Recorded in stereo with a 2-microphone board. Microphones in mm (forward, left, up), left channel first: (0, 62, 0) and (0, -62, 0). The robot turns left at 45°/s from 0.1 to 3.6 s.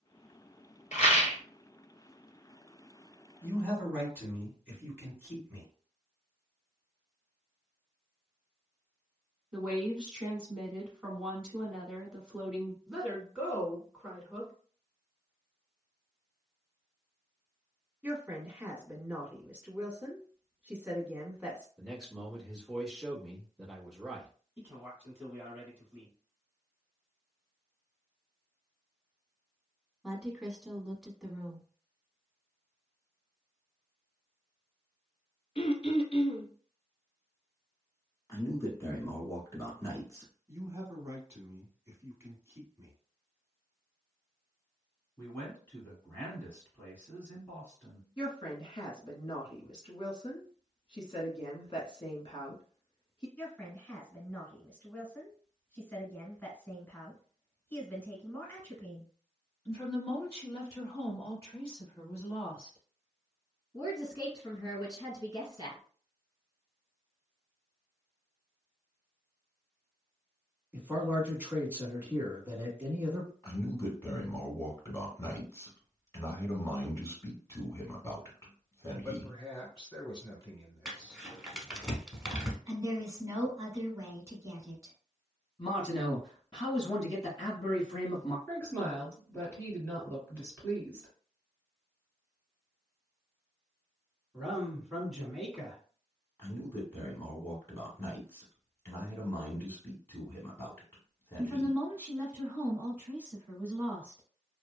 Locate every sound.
0.9 s a rattle: 65° left (ahead or behind), 1.0 m; by 1.4 s 45° left (ahead or behind), 1.0 m
3.4 s a man speaking: 15° right (ahead or behind), 1.7 m
9.5 s a woman speaking: 5° right (ahead or behind), 1.3 m
12.9 s a woman speaking: centre (ahead or behind), 1.9 m
18.0 s a woman speaking: 10° right (ahead or behind), 1.0 m
21.8 s a man speaking: 5° right (ahead or behind), 1.3 m
24.6 s a man speaking: 15° right (ahead or behind), 1.3 m
30.0 s a woman speaking: 5° right (ahead or behind), 1.0 m
35.5 s throat clearing: 55° left (ahead or behind), 0.9 m
38.3 s a man speaking: 25° left (ahead or behind), 1.4 m
40.5 s a man speaking: 20° right (ahead or behind), 1.2 m
45.2 s a man speaking: 15° left (ahead or behind), 1.8 m
48.2 s a woman speaking: 40° left (ahead or behind), 1.4 m
53.4 s a woman speaking: 15° left (ahead or behind), 1.6 m
59.6 s a woman speaking: 25° left (ahead or behind), 1.1 m
63.7 s a woman speaking: 30° left (ahead or behind), 2.0 m
70.7 s a man speaking: 10° right (ahead or behind), 1.2 m
73.4 s a man speaking: 25° left (ahead or behind), 1.3 m
79.0 s a man speaking: 25° left (ahead or behind), 1.3 m
80.8 s crumpling: centre (ahead or behind), 0.8 m
82.7 s a woman speaking: 25° right (ahead or behind), 1.2 m
85.6 s a man speaking: 40° left (ahead or behind), 1.3 m
88.5 s a woman speaking: 15° left (ahead or behind), 1.9 m
94.3 s a man speaking: 5° right (ahead or behind), 1.8 m
96.4 s a man speaking: 20° left (ahead or behind), 1.1 m
101.4 s a woman speaking: 15° right (ahead or behind), 1.4 m